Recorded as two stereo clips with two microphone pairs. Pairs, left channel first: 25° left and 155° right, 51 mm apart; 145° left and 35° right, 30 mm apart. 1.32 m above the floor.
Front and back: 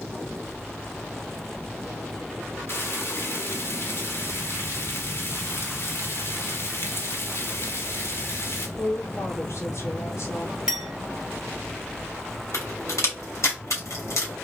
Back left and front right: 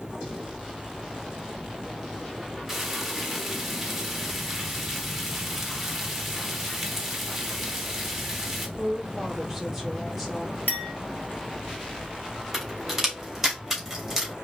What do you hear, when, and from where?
2.7 s frying: 50° left, 1.3 m
8.8 s a woman speaking: 55° left, 1.5 m
10.7 s a clink: 140° left, 1.9 m
12.5 s a crack: 50° left, 2.5 m